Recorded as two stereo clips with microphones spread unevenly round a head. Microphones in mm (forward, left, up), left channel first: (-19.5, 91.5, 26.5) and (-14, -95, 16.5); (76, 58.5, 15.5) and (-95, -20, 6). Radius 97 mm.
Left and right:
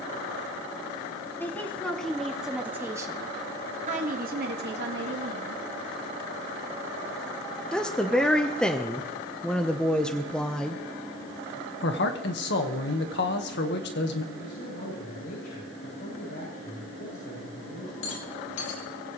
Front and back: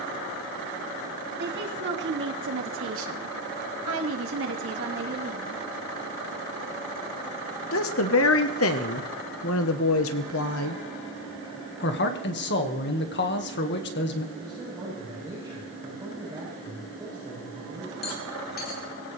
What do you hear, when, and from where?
1.4 s a woman speaking: 170° left, 3 m; by 5.6 s 100° right, 2.5 m
7.7 s a woman speaking: 5° left, 1.2 m
11.8 s a man speaking: 55° left, 1.8 m
14.3 s a man speaking: 125° left, 9.5 m
18.0 s a rattle: 65° left, 3.5 m